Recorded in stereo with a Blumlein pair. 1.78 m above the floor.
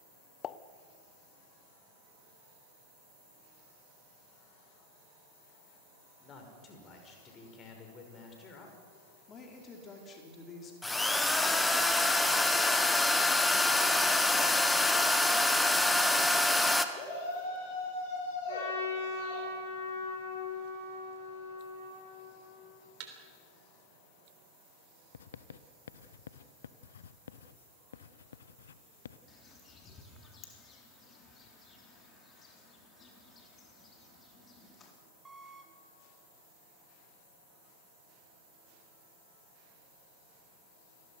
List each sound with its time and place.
0.4 s a pop: 30° left, 0.8 m
6.2 s a man speaking: 25° left, 6 m
9.3 s a woman speaking: 25° left, 4 m
10.8 s a drill: 5° left, 1.5 m
16.9 s a shout: 40° left, 8.5 m
18.5 s a trumpet: 60° left, 9.5 m
23.0 s a thud: 40° right, 3.5 m
25.1 s writing: 65° left, 0.9 m
29.3 s a bird: 25° left, 4 m
35.2 s a squeak: 15° right, 3 m